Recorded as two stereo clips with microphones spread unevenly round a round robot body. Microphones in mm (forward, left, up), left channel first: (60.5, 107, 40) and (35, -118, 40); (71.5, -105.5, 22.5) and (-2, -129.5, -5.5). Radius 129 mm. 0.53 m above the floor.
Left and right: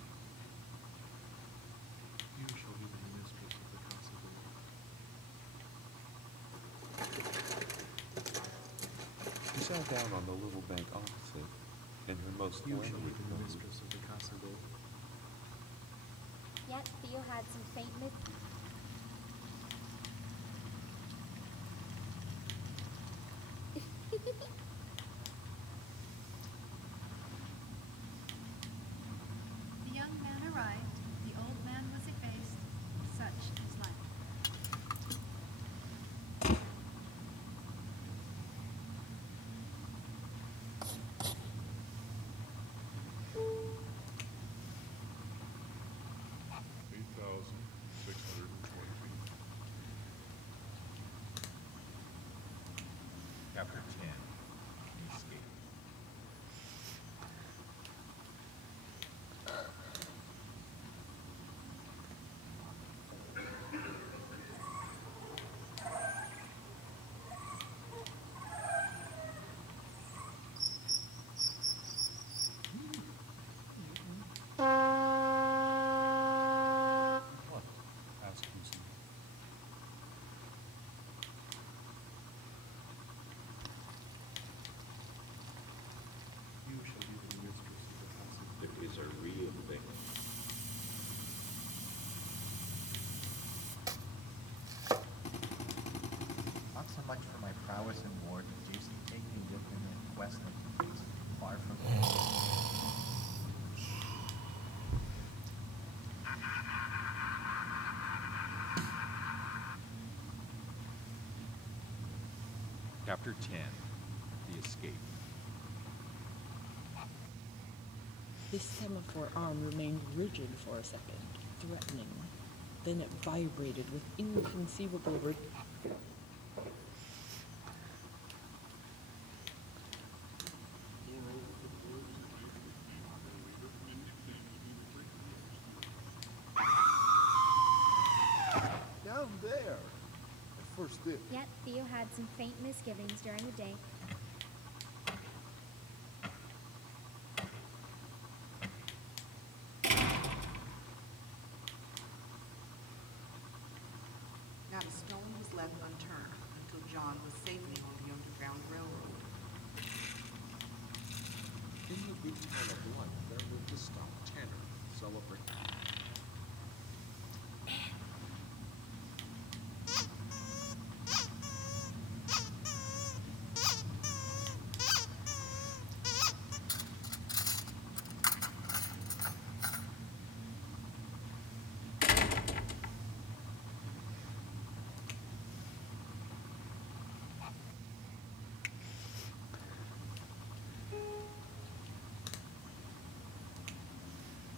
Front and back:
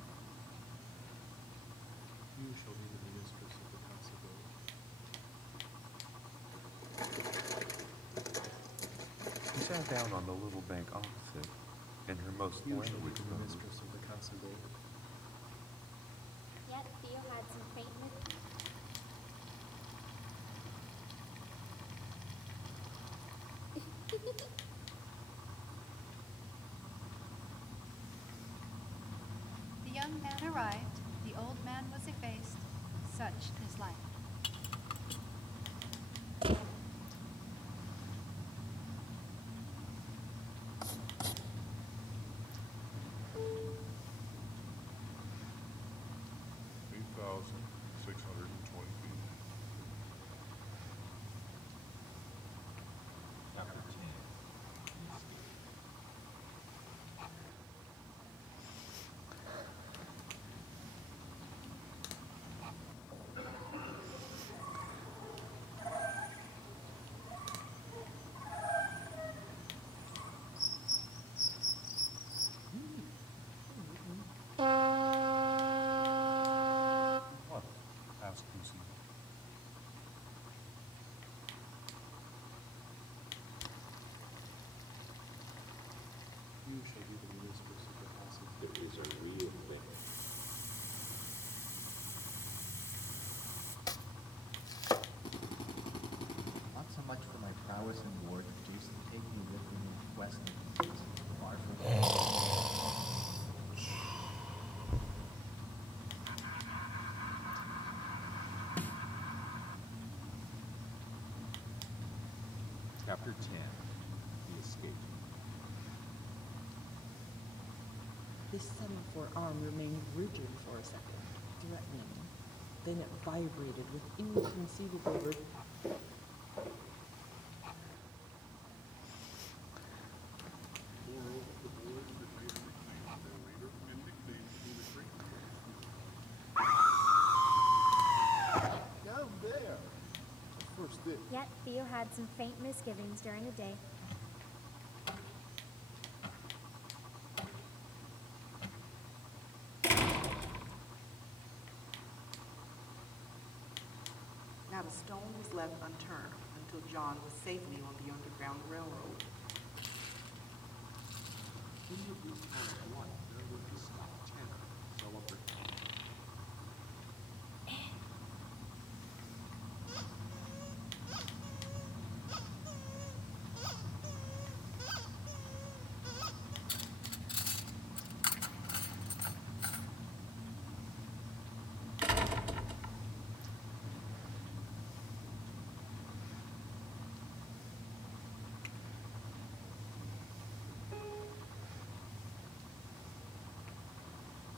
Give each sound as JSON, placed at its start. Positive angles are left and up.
{"t": 2.4, "sound": "a man speaking", "azimuth_deg": -15, "distance_m": 4.5}
{"t": 6.5, "sound": "a drawer", "azimuth_deg": -20, "distance_m": 3.5}
{"t": 9.6, "sound": "a man speaking", "azimuth_deg": -150, "distance_m": 1.0}
{"t": 12.6, "sound": "a man speaking", "azimuth_deg": -20, "distance_m": 6.0}
{"t": 16.7, "sound": "a woman speaking", "azimuth_deg": 20, "distance_m": 1.5}
{"t": 18.2, "sound": "boiling", "azimuth_deg": -60, "distance_m": 5.5}
{"t": 23.8, "sound": "a giggle", "azimuth_deg": 20, "distance_m": 1.5}
{"t": 29.9, "sound": "a woman speaking", "azimuth_deg": -90, "distance_m": 1.8}
{"t": 34.4, "sound": "a rattle", "azimuth_deg": 10, "distance_m": 0.8}
{"t": 36.4, "sound": "a gunshot", "azimuth_deg": 145, "distance_m": 0.8}
{"t": 40.8, "sound": "writing", "azimuth_deg": -25, "distance_m": 3.5}
{"t": 43.3, "sound": "a piano", "azimuth_deg": 0, "distance_m": 1.6}
{"t": 46.9, "sound": "a man speaking", "azimuth_deg": -50, "distance_m": 1.7}
{"t": 53.5, "sound": "a man speaking", "azimuth_deg": 40, "distance_m": 3.0}
{"t": 59.5, "sound": "breathing", "azimuth_deg": 150, "distance_m": 1.2}
{"t": 63.1, "sound": "a cough", "azimuth_deg": 30, "distance_m": 8.5}
{"t": 64.5, "sound": "a squeak", "azimuth_deg": -20, "distance_m": 5.5}
{"t": 70.6, "sound": "a bird", "azimuth_deg": -40, "distance_m": 3.0}
{"t": 72.6, "sound": "a man speaking", "azimuth_deg": 5, "distance_m": 5.0}
{"t": 74.6, "sound": "a trumpet", "azimuth_deg": -175, "distance_m": 0.7}
{"t": 77.3, "sound": "a man speaking", "azimuth_deg": -50, "distance_m": 2.5}
{"t": 83.6, "sound": "boiling", "azimuth_deg": -25, "distance_m": 1.1}
{"t": 86.7, "sound": "a man speaking", "azimuth_deg": -15, "distance_m": 8.5}
{"t": 88.6, "sound": "a man speaking", "azimuth_deg": 20, "distance_m": 6.5}
{"t": 89.9, "sound": "a running tap", "azimuth_deg": -40, "distance_m": 5.5}
{"t": 93.9, "sound": "chopping", "azimuth_deg": -20, "distance_m": 0.6}
{"t": 95.2, "sound": "a drill", "azimuth_deg": 25, "distance_m": 4.5}
{"t": 96.7, "sound": "a man speaking", "azimuth_deg": 10, "distance_m": 3.5}
{"t": 100.8, "sound": "snoring", "azimuth_deg": -85, "distance_m": 1.0}
{"t": 106.2, "sound": "laughter", "azimuth_deg": 75, "distance_m": 1.6}
{"t": 108.8, "sound": "a snare drum", "azimuth_deg": -65, "distance_m": 1.0}
{"t": 113.1, "sound": "a man speaking", "azimuth_deg": 0, "distance_m": 0.6}
{"t": 118.5, "sound": "a woman speaking", "azimuth_deg": 55, "distance_m": 1.0}
{"t": 124.3, "sound": "footsteps", "azimuth_deg": -125, "distance_m": 0.9}
{"t": 131.0, "sound": "a man speaking", "azimuth_deg": -30, "distance_m": 7.5}
{"t": 136.6, "sound": "a scream", "azimuth_deg": -40, "distance_m": 5.5}
{"t": 139.0, "sound": "a man speaking", "azimuth_deg": 25, "distance_m": 1.1}
{"t": 141.3, "sound": "a woman speaking", "azimuth_deg": -55, "distance_m": 1.0}
{"t": 144.0, "sound": "a cupboard door", "azimuth_deg": -5, "distance_m": 3.0}
{"t": 149.8, "sound": "a door slam", "azimuth_deg": -40, "distance_m": 7.5}
{"t": 154.7, "sound": "a woman speaking", "azimuth_deg": -45, "distance_m": 4.0}
{"t": 159.8, "sound": "crushing", "azimuth_deg": 20, "distance_m": 2.5}
{"t": 161.9, "sound": "a man speaking", "azimuth_deg": 90, "distance_m": 1.8}
{"t": 165.5, "sound": "a dropped coin", "azimuth_deg": 15, "distance_m": 2.0}
{"t": 167.7, "sound": "whispering", "azimuth_deg": 45, "distance_m": 1.6}
{"t": 169.9, "sound": "a squeak", "azimuth_deg": 95, "distance_m": 0.5}
{"t": 176.7, "sound": "cutlery clinking", "azimuth_deg": 10, "distance_m": 1.8}
{"t": 182.0, "sound": "a door slam", "azimuth_deg": 130, "distance_m": 1.0}
{"t": 188.6, "sound": "a finger snap", "azimuth_deg": 85, "distance_m": 1.6}
{"t": 190.9, "sound": "a piano", "azimuth_deg": -35, "distance_m": 6.5}